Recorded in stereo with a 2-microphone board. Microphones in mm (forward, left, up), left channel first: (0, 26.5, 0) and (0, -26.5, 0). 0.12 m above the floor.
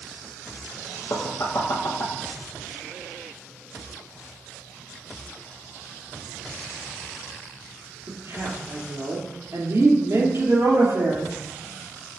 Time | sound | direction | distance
1.1 | knocking | 65° left (ahead or behind) | 2.0 m
8.1 | a woman speaking | 60° right (ahead or behind) | 2.5 m